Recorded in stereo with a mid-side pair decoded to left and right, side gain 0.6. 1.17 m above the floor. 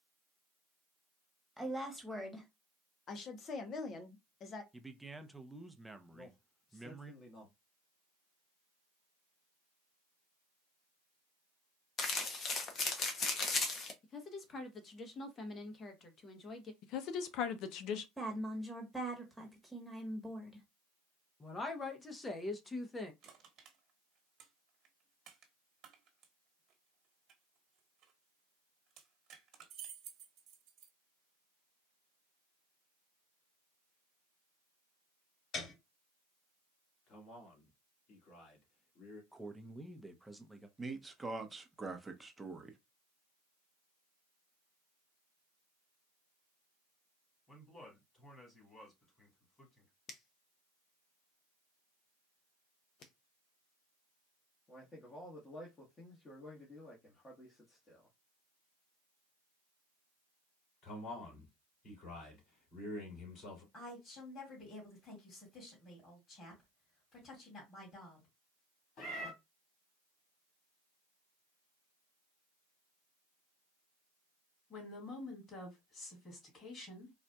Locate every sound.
1.6 s a woman speaking: 5° left, 1.4 m
3.1 s a woman speaking: 45° left, 0.9 m
4.7 s a man speaking: 5° right, 0.6 m
6.1 s a man speaking: 35° left, 1.5 m
12.0 s crumpling: 40° left, 0.9 m
14.0 s a woman speaking: 40° left, 1.0 m
16.8 s a woman speaking: 65° left, 0.6 m
18.2 s a woman speaking: 5° right, 1.3 m
21.4 s a woman speaking: 25° left, 0.8 m
23.2 s crushing: 55° right, 1.4 m
29.7 s keys jangling: 65° right, 1.1 m
35.5 s a piano: 50° left, 3 m
37.1 s a man speaking: 55° left, 2.0 m
39.3 s a man speaking: straight ahead, 0.8 m
40.8 s a man speaking: 15° right, 0.9 m
47.5 s a man speaking: 30° left, 2 m
50.1 s a finger snap: 45° left, 0.7 m
54.7 s a man speaking: 30° left, 1.3 m
60.8 s a man speaking: 45° left, 3 m
63.7 s a woman speaking: 35° left, 2.5 m
69.0 s a cat meowing: 60° left, 3 m
74.7 s a woman speaking: 30° left, 2 m